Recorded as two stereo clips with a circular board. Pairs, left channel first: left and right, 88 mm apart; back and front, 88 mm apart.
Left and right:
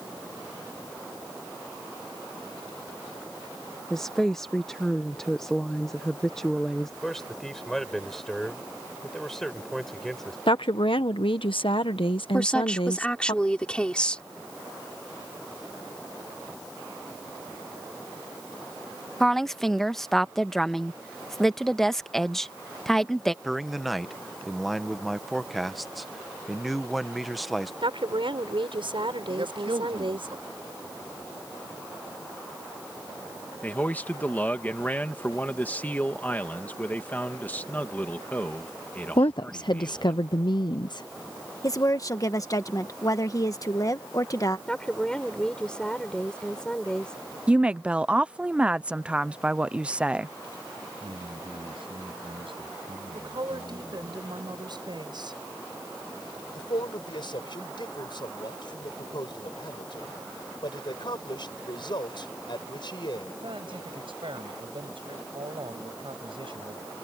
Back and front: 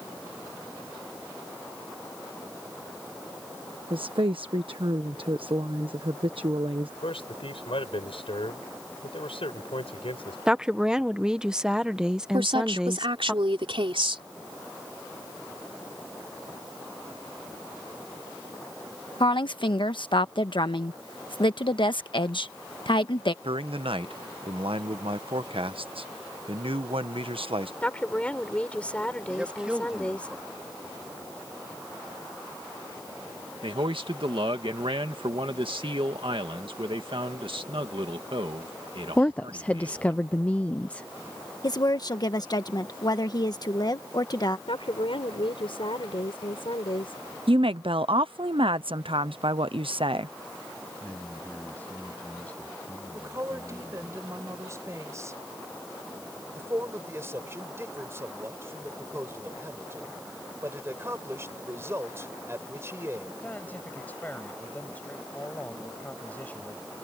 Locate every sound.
3.9 s a woman speaking: 5° left
7.0 s a man speaking: 175° left
10.5 s a woman speaking: 80° left
12.3 s a woman speaking: 10° left
19.2 s a woman speaking: 175° left
23.4 s a man speaking: straight ahead
27.8 s a woman speaking: 105° right
29.3 s a man speaking: 80° right
33.6 s a man speaking: 20° left
39.1 s a woman speaking: 105° left
41.6 s a woman speaking: 140° left
44.7 s a woman speaking: 170° left
47.5 s a woman speaking: 15° right
51.0 s a man speaking: 105° right
53.1 s a woman speaking: 55° right
56.5 s a man speaking: 60° left
63.4 s a man speaking: 105° right